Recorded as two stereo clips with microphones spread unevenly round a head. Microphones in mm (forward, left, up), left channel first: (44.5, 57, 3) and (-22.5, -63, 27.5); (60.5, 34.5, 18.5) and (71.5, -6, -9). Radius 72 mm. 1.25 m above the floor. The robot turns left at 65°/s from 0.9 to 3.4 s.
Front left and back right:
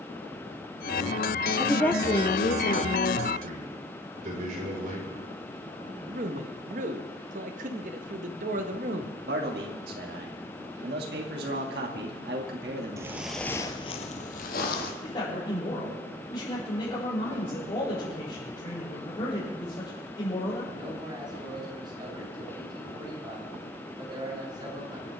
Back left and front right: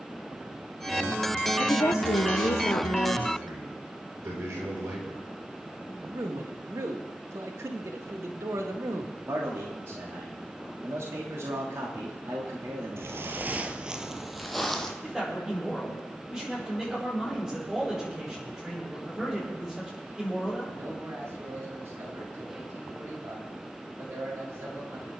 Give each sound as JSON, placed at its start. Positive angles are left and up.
{"t": 1.6, "sound": "a woman speaking", "azimuth_deg": 145, "distance_m": 0.9}
{"t": 3.4, "sound": "a man speaking", "azimuth_deg": -95, "distance_m": 5.0}
{"t": 5.9, "sound": "a man speaking", "azimuth_deg": -90, "distance_m": 1.3}
{"t": 9.3, "sound": "a man speaking", "azimuth_deg": -115, "distance_m": 2.5}
{"t": 13.0, "sound": "footsteps", "azimuth_deg": -125, "distance_m": 1.4}
{"t": 15.0, "sound": "a man speaking", "azimuth_deg": 10, "distance_m": 5.0}
{"t": 20.7, "sound": "a man speaking", "azimuth_deg": -60, "distance_m": 7.0}